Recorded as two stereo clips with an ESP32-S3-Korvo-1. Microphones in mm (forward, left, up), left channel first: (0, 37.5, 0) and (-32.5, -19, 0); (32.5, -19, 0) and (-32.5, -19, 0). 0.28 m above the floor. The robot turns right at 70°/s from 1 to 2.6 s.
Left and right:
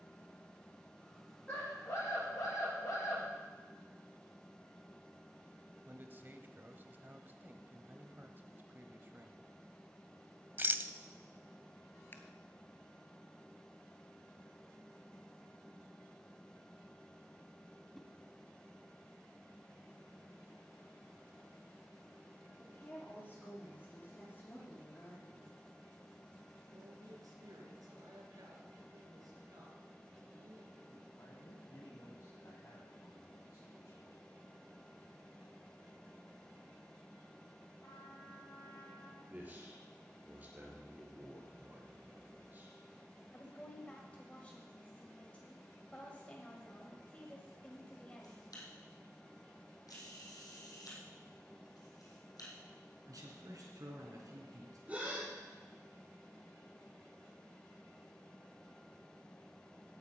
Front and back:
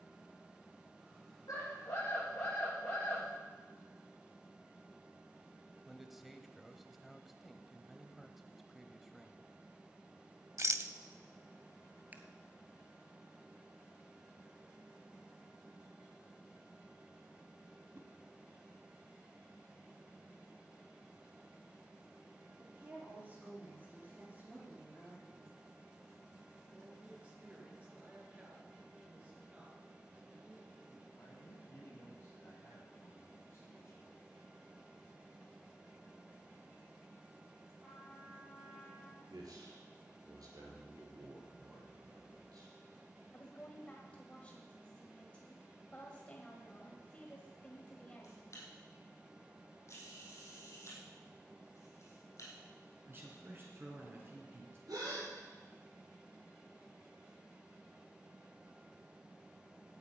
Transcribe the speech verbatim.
Hooded sage-grouse is now extinct in many parts of its previous range. Prepare all scones and send smoking around you. It'll be experience, but I have challenged it to this enough. I only really noticed that I had a problem with speech. This was then the war party place. I was going back to Washington to see Mitty, but I'll stay on now and see this thing to the end. We shall first throw in a few details.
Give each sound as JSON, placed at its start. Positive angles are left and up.
{"t": 1.5, "sound": "a scream", "azimuth_deg": -10, "distance_m": 5.5}
{"t": 5.8, "sound": "a man speaking", "azimuth_deg": -95, "distance_m": 1.0}
{"t": 10.6, "sound": "a rattle", "azimuth_deg": -165, "distance_m": 0.6}
{"t": 12.1, "sound": "scissors", "azimuth_deg": 115, "distance_m": 1.1}
{"t": 17.9, "sound": "a whoosh", "azimuth_deg": 150, "distance_m": 1.3}
{"t": 22.6, "sound": "a woman speaking", "azimuth_deg": 120, "distance_m": 5.5}
{"t": 26.7, "sound": "a man speaking", "azimuth_deg": -115, "distance_m": 3.5}
{"t": 31.2, "sound": "a man speaking", "azimuth_deg": 45, "distance_m": 7.0}
{"t": 37.8, "sound": "a trumpet", "azimuth_deg": 90, "distance_m": 4.5}
{"t": 39.3, "sound": "a man speaking", "azimuth_deg": 180, "distance_m": 4.0}
{"t": 43.3, "sound": "a woman speaking", "azimuth_deg": 35, "distance_m": 1.6}
{"t": 48.2, "sound": "a camera shutter", "azimuth_deg": 40, "distance_m": 3.5}
{"t": 53.1, "sound": "a man speaking", "azimuth_deg": -130, "distance_m": 4.0}
{"t": 54.9, "sound": "a gasp", "azimuth_deg": 175, "distance_m": 4.0}